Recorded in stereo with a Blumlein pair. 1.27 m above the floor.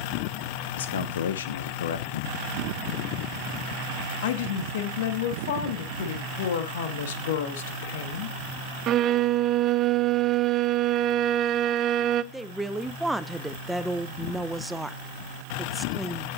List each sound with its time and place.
0.8 s a man speaking: 65° left, 1.0 m
4.2 s a woman speaking: 55° left, 1.9 m
8.9 s a violin: 30° right, 0.5 m
12.3 s a woman speaking: 5° right, 0.8 m